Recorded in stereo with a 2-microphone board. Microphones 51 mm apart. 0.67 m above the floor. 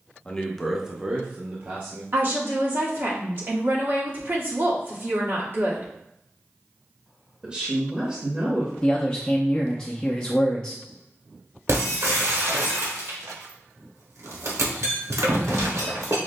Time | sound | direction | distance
0.2 | a man speaking | 20° left (ahead or behind) | 0.6 m
2.1 | a woman speaking | 45° right (ahead or behind) | 1.4 m
7.4 | a woman speaking | 20° right (ahead or behind) | 1.0 m
8.8 | a man speaking | 20° left (ahead or behind) | 0.7 m
11.7 | breaking glass | 85° right | 0.9 m